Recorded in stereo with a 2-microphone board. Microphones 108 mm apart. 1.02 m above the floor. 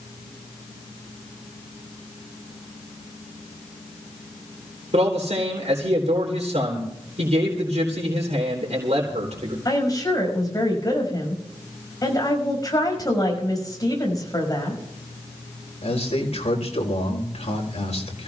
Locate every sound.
4.9 s a man speaking: 85° right, 3.5 m
9.7 s a woman speaking: 35° left (ahead or behind), 6 m
15.8 s a man speaking: 80° left, 3.5 m